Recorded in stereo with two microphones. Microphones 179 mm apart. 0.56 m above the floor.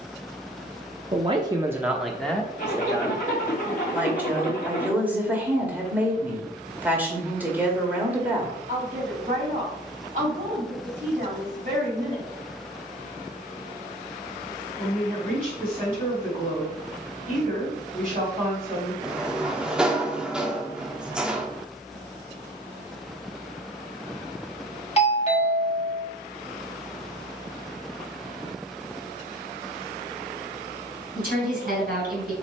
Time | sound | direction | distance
1.1 | a man speaking | 35° right (ahead or behind) | 0.9 m
2.6 | a zipper | 50° left (ahead or behind) | 2.5 m
3.9 | a woman speaking | 10° right (ahead or behind) | 2.0 m
8.7 | a woman speaking | 45° right (ahead or behind) | 3.5 m
14.8 | a woman speaking | 50° right (ahead or behind) | 3.5 m
19.0 | a sliding door | 5° right (ahead or behind) | 0.9 m
25.0 | a doorbell | 35° left (ahead or behind) | 2 m
31.1 | a woman speaking | 55° right (ahead or behind) | 4 m